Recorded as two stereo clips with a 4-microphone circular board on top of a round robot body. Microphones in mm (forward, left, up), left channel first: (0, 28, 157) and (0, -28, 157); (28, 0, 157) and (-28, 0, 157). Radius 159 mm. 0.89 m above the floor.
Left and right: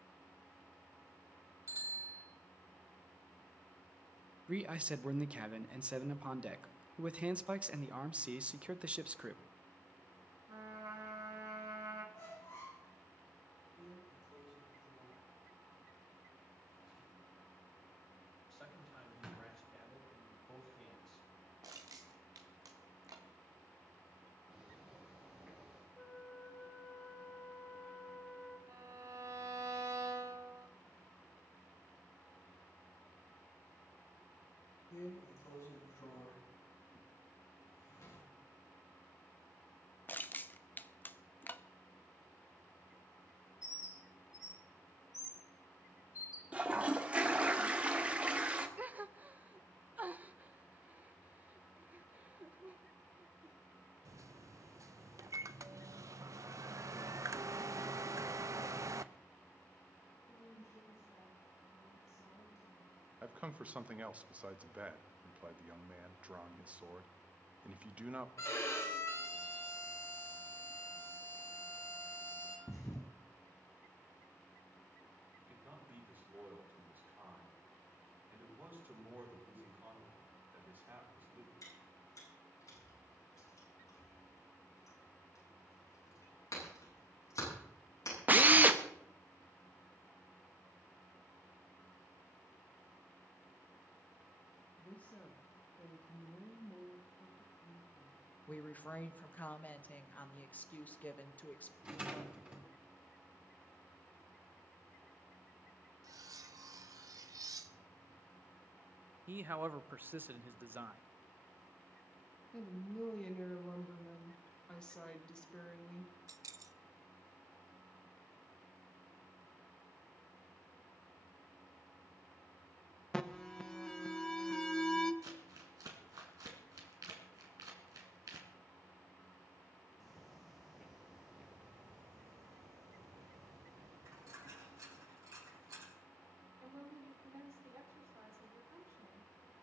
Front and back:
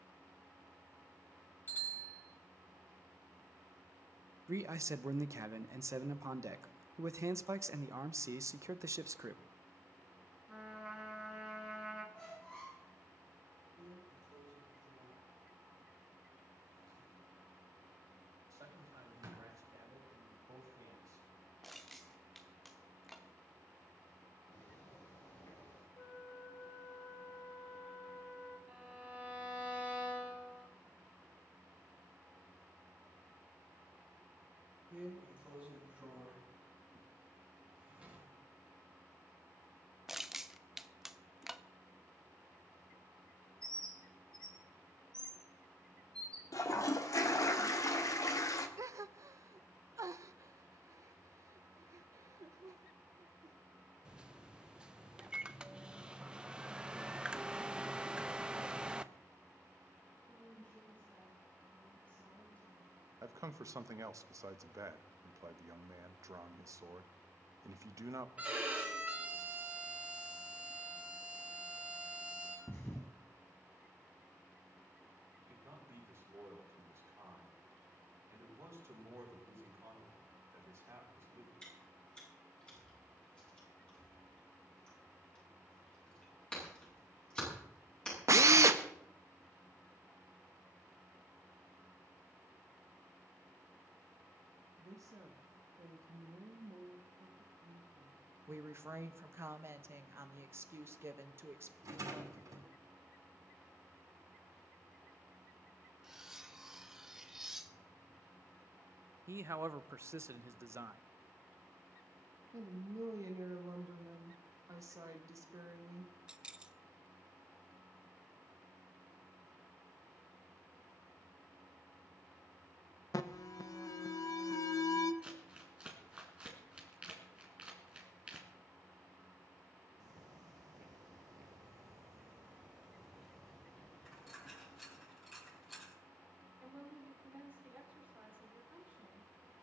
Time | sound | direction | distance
1.7 | a bicycle bell | 55° right | 7.5 m
4.5 | a man speaking | 155° right | 0.8 m
10.5 | a trumpet | 100° right | 2 m
12.1 | a squeak | 75° left | 5 m
13.8 | a drawer | 165° right | 4.5 m
18.5 | a man speaking | 175° left | 6.5 m
21.6 | crushing | 85° right | 0.7 m
24.5 | footsteps | 15° right | 4 m
25.9 | a flute | 30° left | 5.5 m
28.7 | a violin | 115° right | 6 m
34.9 | a drawer | 115° left | 4.5 m
40.1 | crushing | 100° left | 1.0 m
43.6 | a bird | 75° left | 4.5 m
46.5 | a toilet flushing | 20° right | 1.5 m
48.8 | a gasp | 150° right | 0.6 m
54.0 | a microwave | 105° right | 0.8 m
60.3 | a woman speaking | 65° left | 7.5 m
63.2 | a man speaking | 155° right | 1.0 m
68.4 | a violin | 115° left | 4.5 m
72.7 | a thud | 55° left | 0.9 m
75.4 | a man speaking | 145° right | 6.5 m
81.6 | chewing | 75° left | 9.5 m
88.3 | a drill | 150° right | 1.2 m
94.8 | a woman speaking | 155° left | 1.2 m
98.5 | a woman speaking | 145° left | 1.5 m
101.8 | a rattle | 160° right | 8 m
106.0 | cutlery clinking | 95° right | 0.9 m
109.3 | a man speaking | 140° right | 0.6 m
112.5 | a woman speaking | 165° left | 1.8 m
116.3 | keys jangling | 105° right | 0.5 m
123.1 | an alarm | 10° left | 0.8 m
125.2 | crumpling | 110° right | 2.5 m
130.0 | footsteps | straight behind | 2.5 m
134.1 | a dropped coin | 90° right | 6.5 m
136.6 | a woman speaking | 120° right | 5 m